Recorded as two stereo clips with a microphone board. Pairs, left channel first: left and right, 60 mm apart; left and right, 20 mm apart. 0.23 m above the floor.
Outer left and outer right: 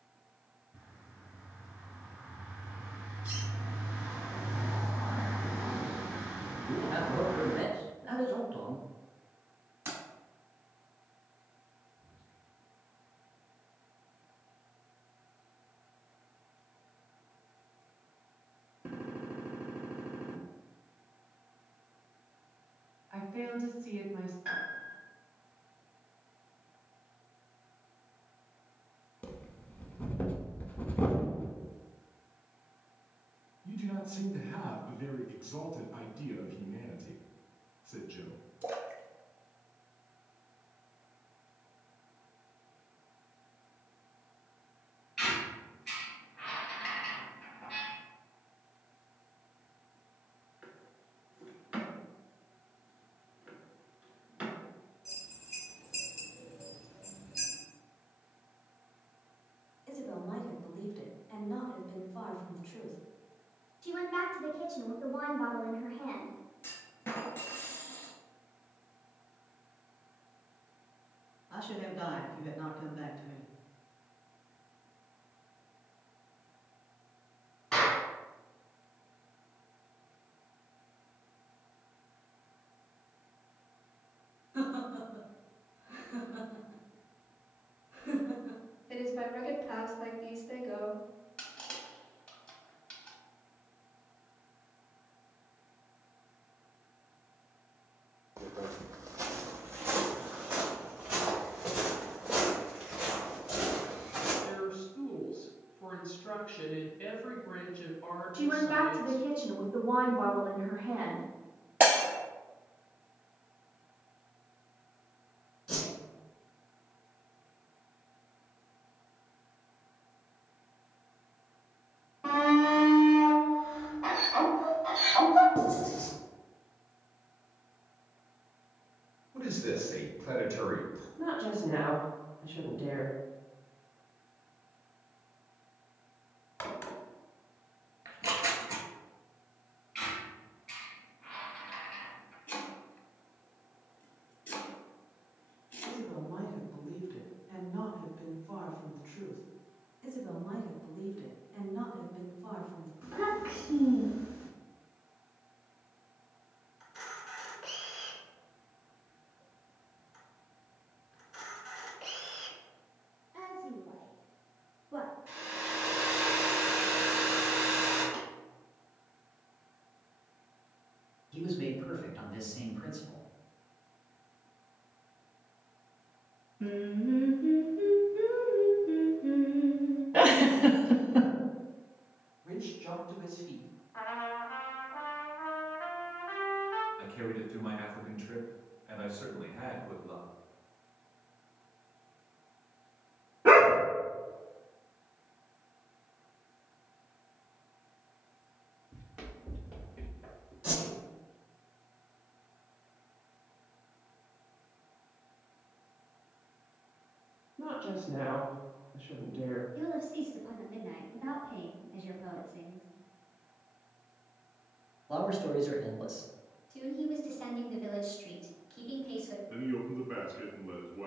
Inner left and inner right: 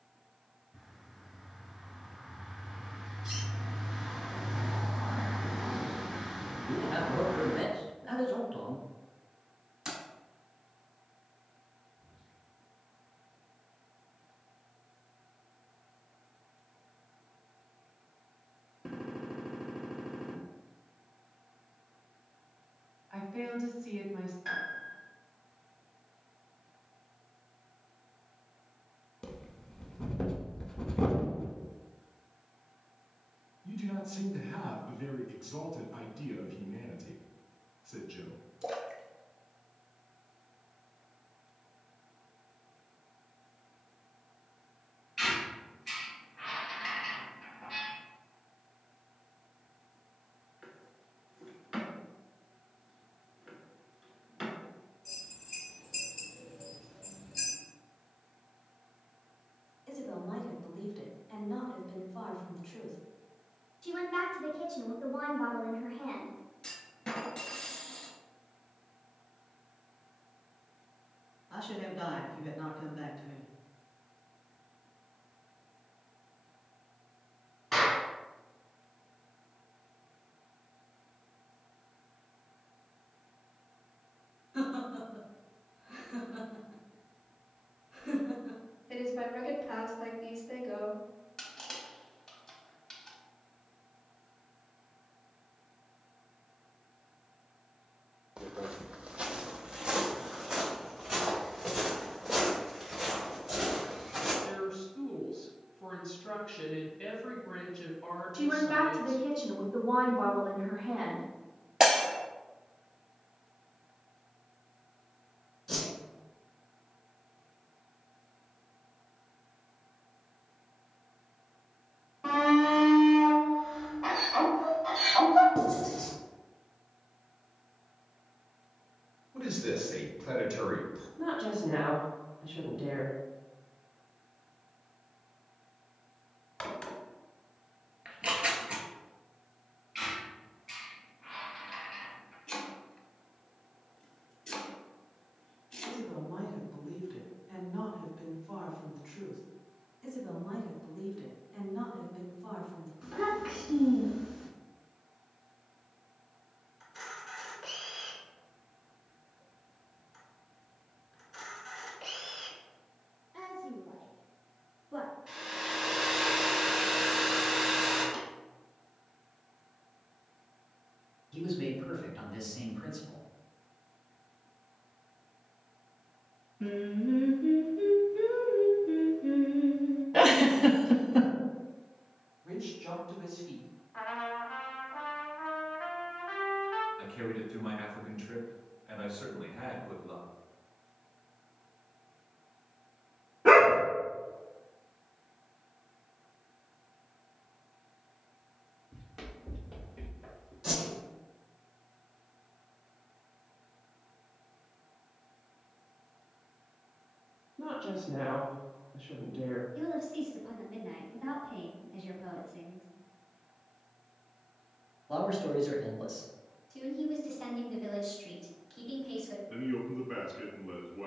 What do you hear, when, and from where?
0.7 s a bird: 30° right (ahead or behind), 1.2 m
6.6 s a man speaking: 30° right (ahead or behind), 1.4 m
9.8 s keys jangling: 45° right (ahead or behind), 1.1 m
12.0 s whispering: 15° right (ahead or behind), 1.4 m
18.9 s a gunshot: 25° right (ahead or behind), 0.9 m
23.1 s a woman speaking: 30° right (ahead or behind), 1.0 m
24.4 s a piano: 15° right (ahead or behind), 1.7 m
29.2 s breathing: 30° left (ahead or behind), 0.5 m
33.6 s a man speaking: 25° right (ahead or behind), 1.2 m
38.6 s a splash: 35° right (ahead or behind), 0.5 m
45.2 s a squeak: centre (ahead or behind), 1.7 m
50.6 s a drawer: 20° right (ahead or behind), 0.8 m
55.0 s a bell: 5° right (ahead or behind), 1.2 m
59.9 s a woman speaking: 10° left (ahead or behind), 1.1 m
63.8 s a woman speaking: 5° left (ahead or behind), 1.0 m
66.6 s a clunk: 40° left (ahead or behind), 0.7 m
71.5 s a man speaking: 10° right (ahead or behind), 1.8 m
77.7 s a clap: 10° left (ahead or behind), 1.8 m
84.5 s laughter: 40° right (ahead or behind), 1.9 m
88.9 s a woman speaking: centre (ahead or behind), 1.3 m
91.4 s crushing: 20° left (ahead or behind), 0.7 m
98.4 s footsteps: 55° right (ahead or behind), 0.6 m; by 104.3 s 10° right (ahead or behind), 3 m
104.4 s a woman speaking: 25° left (ahead or behind), 1.0 m
108.3 s a woman speaking: 25° right (ahead or behind), 1.6 m
111.8 s breaking glass: 30° right (ahead or behind), 1.8 m
115.7 s a whoosh: 5° left (ahead or behind), 1.3 m
122.2 s a shout: 10° right (ahead or behind), 1.8 m
125.5 s writing: 25° left (ahead or behind), 1.1 m
129.3 s a man speaking: 50° right (ahead or behind), 1.5 m
131.2 s a woman speaking: 40° right (ahead or behind), 1.6 m
136.6 s a crack: 45° left (ahead or behind), 0.6 m
138.1 s tearing paper: 80° right, 0.7 m
139.9 s a squeak: 5° left (ahead or behind), 1.8 m
142.5 s chopping: 35° left (ahead or behind), 0.6 m
145.8 s a woman speaking: 45° right (ahead or behind), 1.9 m
150.0 s a woman speaking: 25° right (ahead or behind), 1.5 m
153.0 s a child speaking: 35° right (ahead or behind), 1.8 m
156.8 s a camera shutter: 5° right (ahead or behind), 1.1 m
163.3 s a woman speaking: 35° right (ahead or behind), 1.5 m
165.3 s a hair dryer: 40° right (ahead or behind), 2.0 m
168.1 s tapping: 25° right (ahead or behind), 1.3 m
171.3 s a man speaking: centre (ahead or behind), 1.7 m
176.6 s singing: 35° right (ahead or behind), 0.8 m
180.1 s a giggle: 25° right (ahead or behind), 0.5 m
182.4 s a woman speaking: 20° right (ahead or behind), 1.6 m
183.9 s a trumpet: 45° left (ahead or behind), 0.7 m
187.0 s a man speaking: 25° right (ahead or behind), 1.6 m
193.4 s a dog barking: 25° right (ahead or behind), 1.5 m
198.9 s running footsteps: 10° right (ahead or behind), 0.6 m; by 200.5 s 20° right (ahead or behind), 3 m
200.6 s a whoosh: 25° right (ahead or behind), 1.4 m
207.6 s a woman speaking: 30° right (ahead or behind), 1.5 m
209.7 s a woman speaking: 35° right (ahead or behind), 1.2 m
215.1 s a man speaking: 10° right (ahead or behind), 0.9 m
216.7 s a woman speaking: 10° left (ahead or behind), 1.5 m
219.5 s a man speaking: 40° right (ahead or behind), 1.2 m